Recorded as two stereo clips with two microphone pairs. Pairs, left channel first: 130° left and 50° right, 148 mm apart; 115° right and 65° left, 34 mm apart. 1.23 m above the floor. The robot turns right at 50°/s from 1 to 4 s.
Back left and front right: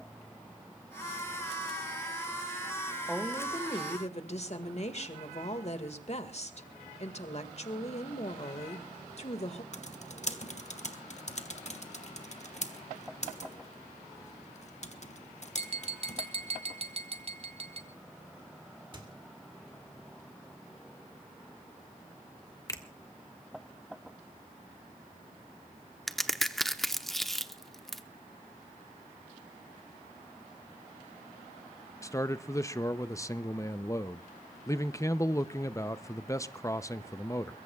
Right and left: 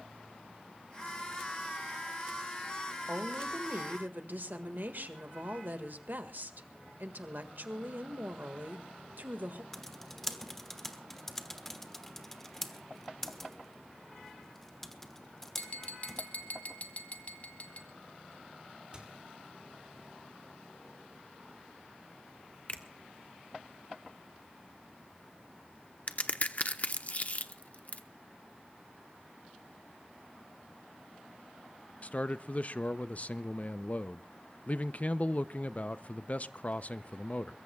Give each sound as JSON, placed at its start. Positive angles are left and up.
{"t": 3.1, "sound": "a woman speaking", "azimuth_deg": 40, "distance_m": 1.6}
{"t": 9.7, "sound": "typing on a keyboard", "azimuth_deg": 165, "distance_m": 1.2}
{"t": 15.6, "sound": "tapping", "azimuth_deg": -85, "distance_m": 1.7}
{"t": 18.9, "sound": "a squeak", "azimuth_deg": 5, "distance_m": 2.5}
{"t": 22.7, "sound": "a finger snap", "azimuth_deg": -165, "distance_m": 1.5}
{"t": 26.1, "sound": "a crack", "azimuth_deg": -145, "distance_m": 0.8}
{"t": 32.0, "sound": "a man speaking", "azimuth_deg": -160, "distance_m": 0.5}